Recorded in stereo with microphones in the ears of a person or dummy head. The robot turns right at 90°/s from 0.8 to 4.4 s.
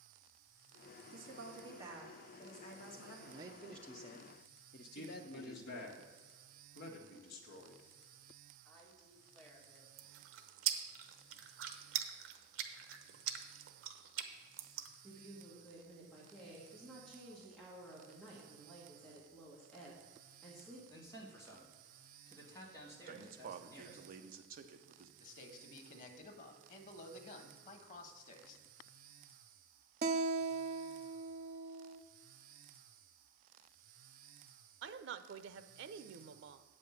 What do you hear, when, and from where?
1.1 s a woman speaking: 85° right, 2 m; by 3.2 s 100° left, 2 m
3.3 s a man speaking: 45° right, 0.6 m; by 5.9 s 60° left, 0.6 m
5.0 s a man speaking: 65° left (ahead or behind), 1.6 m
8.7 s a woman speaking: 5° left (ahead or behind), 3 m
10.0 s chewing: 85° right, 0.9 m
15.0 s a woman speaking: 5° left (ahead or behind), 2 m
20.9 s a man speaking: 15° left (ahead or behind), 2.5 m
23.1 s a man speaking: 55° right (ahead or behind), 0.7 m
25.2 s a man speaking: 50° left (ahead or behind), 1.3 m
30.0 s a guitar: 45° right (ahead or behind), 0.5 m
34.8 s a woman speaking: 70° right (ahead or behind), 0.6 m